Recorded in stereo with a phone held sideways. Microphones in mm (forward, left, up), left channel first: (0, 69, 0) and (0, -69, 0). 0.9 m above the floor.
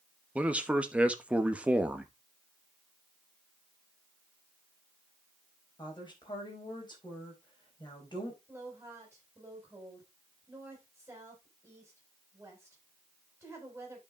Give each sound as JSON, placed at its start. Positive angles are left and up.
{"t": 0.3, "sound": "a man speaking", "side_deg": -10, "distance_m": 1.3}
{"t": 5.8, "sound": "a woman speaking", "side_deg": 35, "distance_m": 4.5}
{"t": 8.5, "sound": "a woman speaking", "side_deg": -15, "distance_m": 5.0}